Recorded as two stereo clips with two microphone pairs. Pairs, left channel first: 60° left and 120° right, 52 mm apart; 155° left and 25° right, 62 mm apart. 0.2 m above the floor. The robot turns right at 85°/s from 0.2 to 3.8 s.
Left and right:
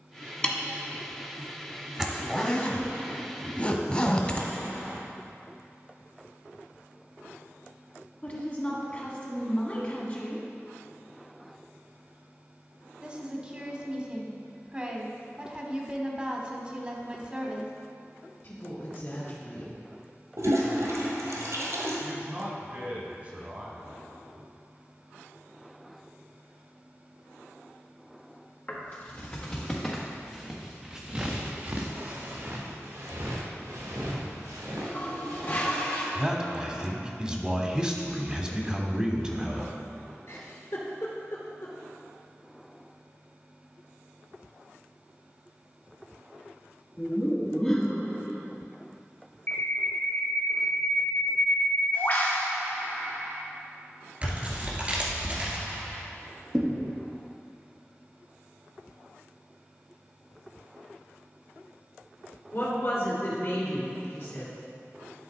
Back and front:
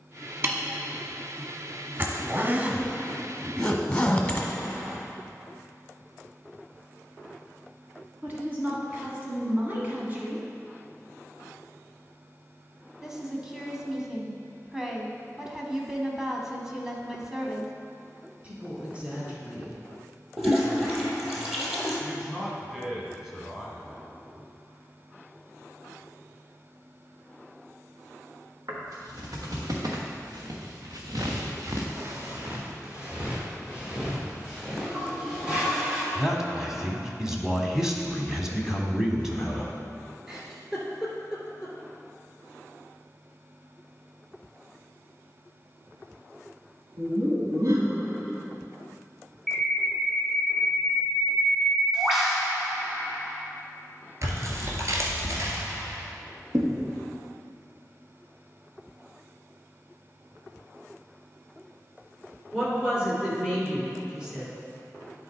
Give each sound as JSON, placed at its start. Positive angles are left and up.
{"t": 0.4, "sound": "a snare drum", "azimuth_deg": 0, "distance_m": 0.9}
{"t": 2.0, "sound": "a zipper", "azimuth_deg": -50, "distance_m": 0.9}
{"t": 8.2, "sound": "a woman speaking", "azimuth_deg": 20, "distance_m": 1.6}
{"t": 13.0, "sound": "a woman speaking", "azimuth_deg": -90, "distance_m": 1.0}
{"t": 18.4, "sound": "a woman speaking", "azimuth_deg": 40, "distance_m": 2.5}
{"t": 20.4, "sound": "a toilet flushing", "azimuth_deg": -110, "distance_m": 1.7}
{"t": 22.0, "sound": "a man speaking", "azimuth_deg": -100, "distance_m": 1.8}
{"t": 28.7, "sound": "footsteps", "azimuth_deg": 5, "distance_m": 2.5}
{"t": 34.8, "sound": "a toilet flushing", "azimuth_deg": 35, "distance_m": 2.0}
{"t": 36.1, "sound": "a man speaking", "azimuth_deg": -85, "distance_m": 1.0}
{"t": 40.3, "sound": "a giggle", "azimuth_deg": 55, "distance_m": 1.5}
{"t": 47.0, "sound": "laughter", "azimuth_deg": -15, "distance_m": 2.0}
{"t": 49.5, "sound": "a bird", "azimuth_deg": 60, "distance_m": 1.2}
{"t": 54.2, "sound": "tearing paper", "azimuth_deg": -55, "distance_m": 1.8}
{"t": 56.5, "sound": "a thud", "azimuth_deg": -40, "distance_m": 1.7}
{"t": 62.5, "sound": "a woman speaking", "azimuth_deg": 50, "distance_m": 2.5}